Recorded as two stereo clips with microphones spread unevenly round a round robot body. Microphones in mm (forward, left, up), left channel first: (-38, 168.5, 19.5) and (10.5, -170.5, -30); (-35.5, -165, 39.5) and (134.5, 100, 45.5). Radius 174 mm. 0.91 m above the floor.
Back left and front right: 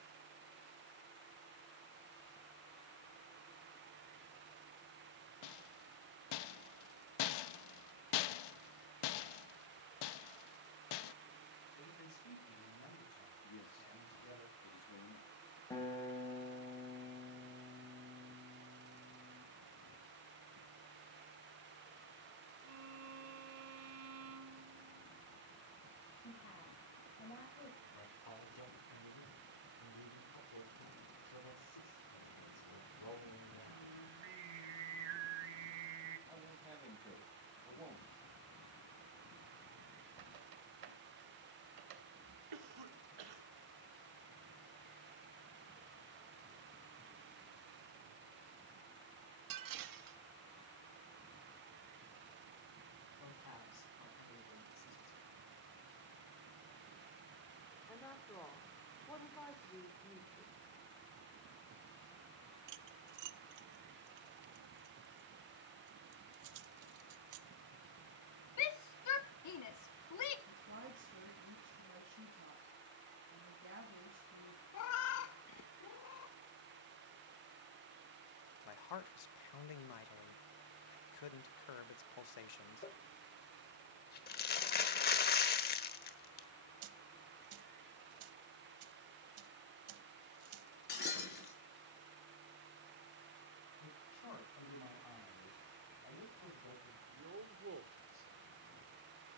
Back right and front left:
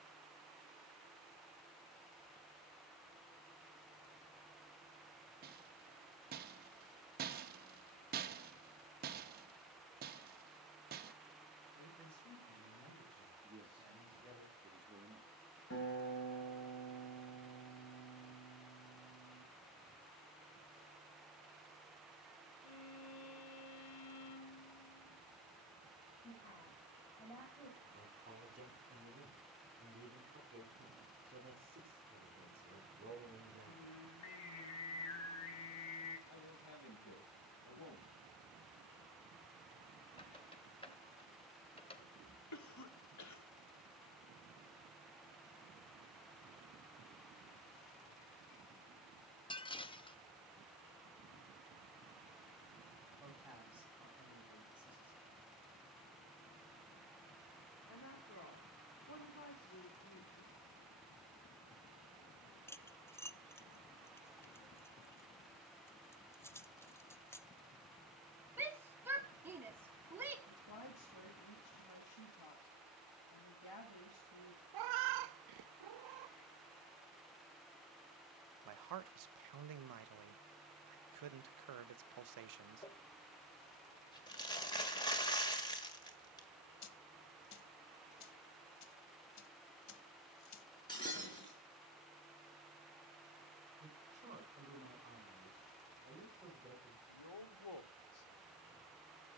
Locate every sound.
5.4 s a rattle: 120° left, 0.7 m
11.8 s a man speaking: 150° left, 6.5 m
13.4 s a man speaking: 135° left, 1.4 m
15.7 s a guitar: straight behind, 4.5 m
22.6 s a violin: 125° right, 1.9 m
26.2 s a woman speaking: 160° left, 6.5 m
27.8 s a man speaking: 125° left, 9.5 m
33.7 s singing: 85° right, 3 m
36.3 s a man speaking: 165° right, 6 m
40.2 s a squeak: 50° right, 2.5 m
42.5 s a cough: 95° right, 3 m
49.5 s dishes clattering: 45° right, 0.8 m
53.2 s a man speaking: 145° left, 8 m
57.9 s a woman speaking: 175° right, 2.5 m
62.7 s cutlery clinking: 40° right, 0.6 m
68.6 s a shout: 140° left, 1.6 m
70.5 s a woman speaking: 135° right, 6 m
74.7 s a cat meowing: 60° left, 0.5 m
78.7 s a man speaking: 70° left, 0.8 m
82.8 s crumpling: 160° left, 1.4 m
86.8 s a dropped coin: 100° right, 1.1 m
90.9 s breaking glass: 160° left, 5.5 m
93.8 s a man speaking: 125° left, 4.5 m
97.1 s a man speaking: 135° right, 2 m